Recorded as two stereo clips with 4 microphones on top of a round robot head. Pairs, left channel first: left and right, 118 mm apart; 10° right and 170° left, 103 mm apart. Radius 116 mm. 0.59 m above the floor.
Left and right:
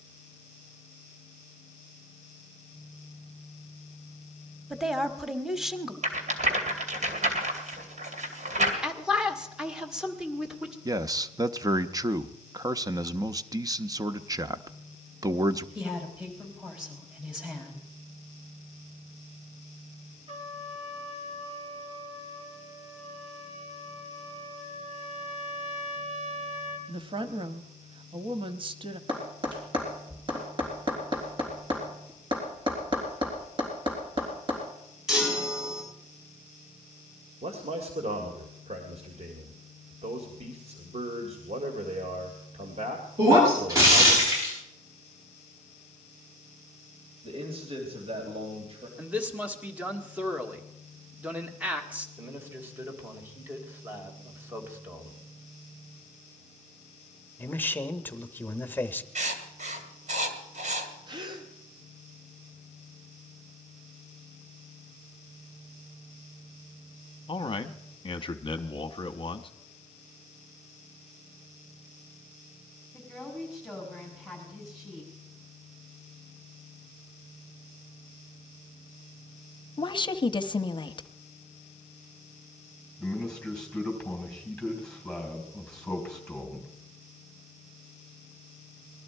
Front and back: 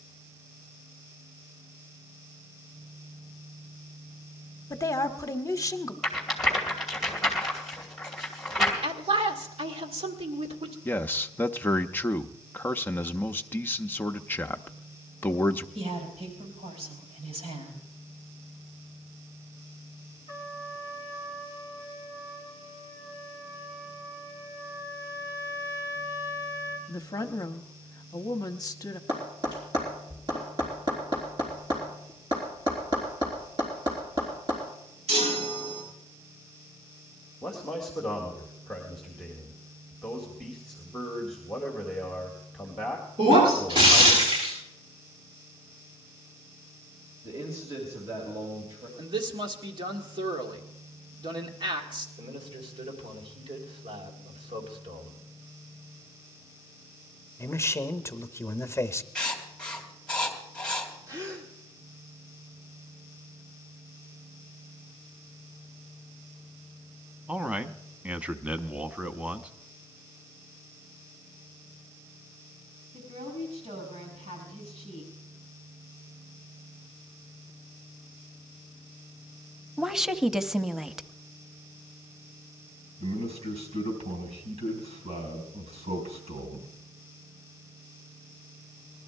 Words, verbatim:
But they are putting new shingle. At last, I have something with which... Yes, that's very true. Carson is a most decent sort of chap. The words... He had a paper parcel in his hand. In the front row, a woman stood up. Bless my speedometer, cried Mister Damon. Those beasts or birds, whatever they are, come back. Whoops! The incidents of that long trip. And this must be done thoroughly, done in acts. The minister stood upon a heated slab of soapstone. I'm ashamed to look you in the face. All right, answered Ned and Walter at once. The girl reached over and patted his cheek. Why should he dissimulate? The minister stood upon a heated slab of soapstone.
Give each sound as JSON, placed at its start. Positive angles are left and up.
{"t": 4.7, "sound": "a woman speaking", "azimuth_deg": -5, "distance_m": 1.0}
{"t": 6.0, "sound": "a rattle", "azimuth_deg": -100, "distance_m": 2.5}
{"t": 8.8, "sound": "a man speaking", "azimuth_deg": -175, "distance_m": 1.7}
{"t": 10.8, "sound": "a man speaking", "azimuth_deg": -65, "distance_m": 0.6}
{"t": 15.8, "sound": "a woman speaking", "azimuth_deg": -175, "distance_m": 5.0}
{"t": 20.3, "sound": "a trumpet", "azimuth_deg": -130, "distance_m": 4.5}
{"t": 26.9, "sound": "a woman speaking", "azimuth_deg": -55, "distance_m": 1.0}
{"t": 29.1, "sound": "tapping", "azimuth_deg": -140, "distance_m": 3.5}
{"t": 35.1, "sound": "a chime", "azimuth_deg": -175, "distance_m": 6.5}
{"t": 37.4, "sound": "a man speaking", "azimuth_deg": -95, "distance_m": 1.8}
{"t": 43.2, "sound": "breaking glass", "azimuth_deg": -155, "distance_m": 8.5}
{"t": 47.2, "sound": "a man speaking", "azimuth_deg": -130, "distance_m": 2.5}
{"t": 49.0, "sound": "a man speaking", "azimuth_deg": -165, "distance_m": 1.9}
{"t": 52.2, "sound": "a man speaking", "azimuth_deg": -165, "distance_m": 2.5}
{"t": 57.4, "sound": "a man speaking", "azimuth_deg": 30, "distance_m": 0.9}
{"t": 59.1, "sound": "writing", "azimuth_deg": -90, "distance_m": 1.8}
{"t": 61.1, "sound": "a gasp", "azimuth_deg": -140, "distance_m": 2.0}
{"t": 67.3, "sound": "a man speaking", "azimuth_deg": 95, "distance_m": 0.9}
{"t": 72.9, "sound": "a woman speaking", "azimuth_deg": 180, "distance_m": 6.5}
{"t": 79.8, "sound": "a woman speaking", "azimuth_deg": 85, "distance_m": 0.8}
{"t": 83.0, "sound": "a man speaking", "azimuth_deg": 175, "distance_m": 4.0}